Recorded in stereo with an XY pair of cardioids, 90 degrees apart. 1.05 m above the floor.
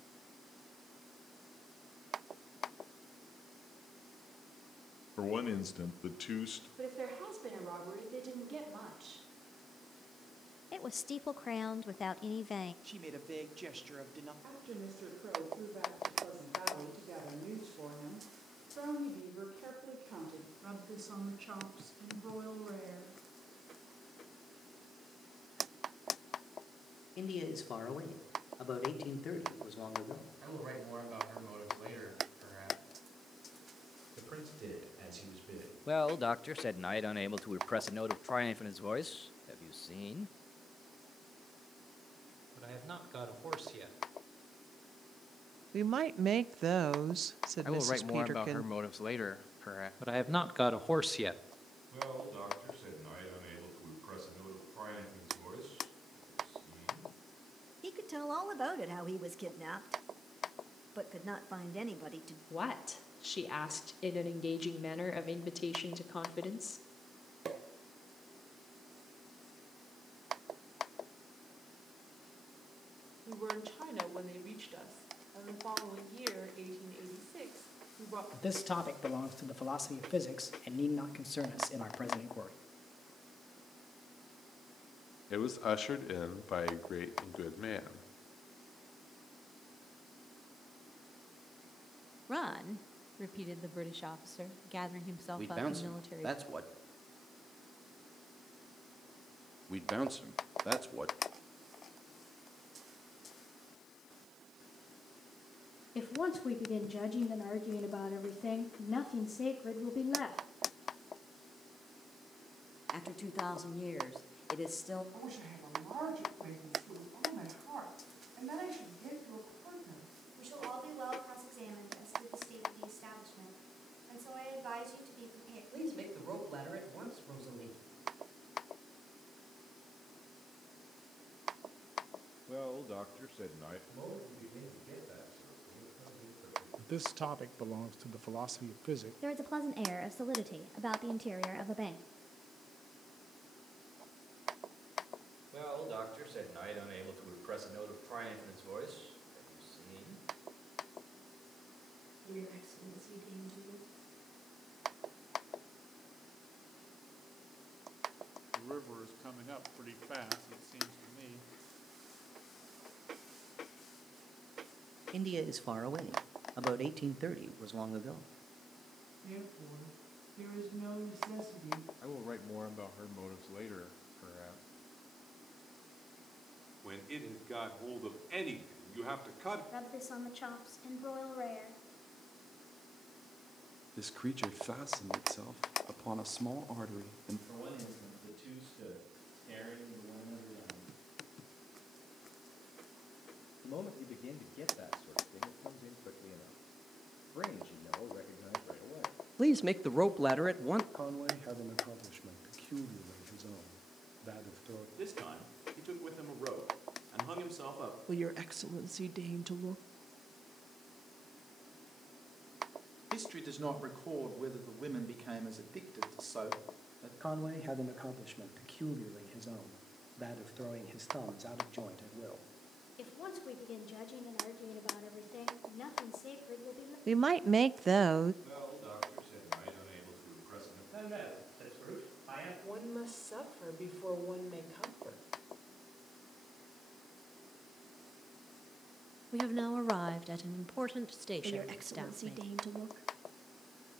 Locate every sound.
5.2 s a man speaking: 60° left, 1.4 m
6.8 s a woman speaking: 55° right, 4 m
10.7 s a woman speaking: 45° left, 0.6 m
12.8 s a man speaking: 30° right, 1.9 m
14.4 s a woman speaking: 65° right, 3.5 m
20.6 s a woman speaking: 45° right, 5.5 m
27.2 s a man speaking: 60° left, 3 m
30.4 s a man speaking: 60° right, 7.5 m
34.2 s a man speaking: 60° right, 6.5 m
35.9 s a man speaking: 30° left, 0.6 m
42.5 s a man speaking: 55° right, 3.5 m
45.7 s a woman speaking: 65° right, 0.5 m
47.6 s a man speaking: 40° left, 0.7 m
50.0 s a man speaking: straight ahead, 1.0 m
51.9 s a man speaking: 65° right, 9 m
57.8 s a woman speaking: 20° right, 1.5 m
62.5 s a woman speaking: 35° left, 2.5 m
67.5 s a pop: 55° right, 1.8 m
73.3 s a woman speaking: 35° right, 3.5 m
78.3 s a man speaking: 35° left, 1.6 m
85.3 s a man speaking: 65° left, 1.2 m
92.3 s a woman speaking: 5° left, 1.2 m
95.4 s a man speaking: 30° right, 2 m
99.7 s a man speaking: 10° right, 1.3 m
106.0 s a woman speaking: 40° left, 2.0 m
112.9 s a woman speaking: 25° left, 2 m
115.1 s a woman speaking: 65° right, 10 m
120.4 s a woman speaking: 70° right, 6 m
125.7 s a woman speaking: 55° right, 6.5 m
132.5 s a man speaking: straight ahead, 1.1 m
133.9 s a man speaking: 60° right, 6.5 m
136.8 s a man speaking: 55° right, 0.5 m
139.2 s a woman speaking: 20° right, 1.0 m
145.5 s a man speaking: 60° right, 5.5 m
152.2 s a woman speaking: 60° right, 8 m
158.6 s a man speaking: 35° right, 1.8 m
165.1 s a man speaking: 50° right, 1.1 m
169.2 s a woman speaking: 60° right, 9.5 m
172.0 s a man speaking: 40° left, 1.1 m
176.8 s a man speaking: 25° right, 3 m
179.7 s a woman speaking: 40° left, 3.5 m
184.0 s a man speaking: 10° right, 1.9 m
187.5 s a man speaking: 55° right, 5 m
193.6 s a man speaking: 70° left, 1.6 m
199.4 s a woman speaking: 5° right, 1.0 m
200.9 s a man speaking: 45° right, 1.8 m
205.0 s a man speaking: 60° right, 3 m
208.1 s a woman speaking: 45° right, 0.9 m
213.1 s a man speaking: 35° right, 3 m
217.2 s a man speaking: 15° right, 2.5 m
223.0 s a woman speaking: 65° left, 3.5 m
227.1 s a woman speaking: 45° right, 0.6 m
228.4 s a man speaking: 65° right, 7.5 m
230.9 s a man speaking: 70° right, 6.5 m
232.6 s a woman speaking: 10° right, 3 m
239.3 s a woman speaking: 10° right, 1.1 m
241.4 s a woman speaking: 55° right, 1.4 m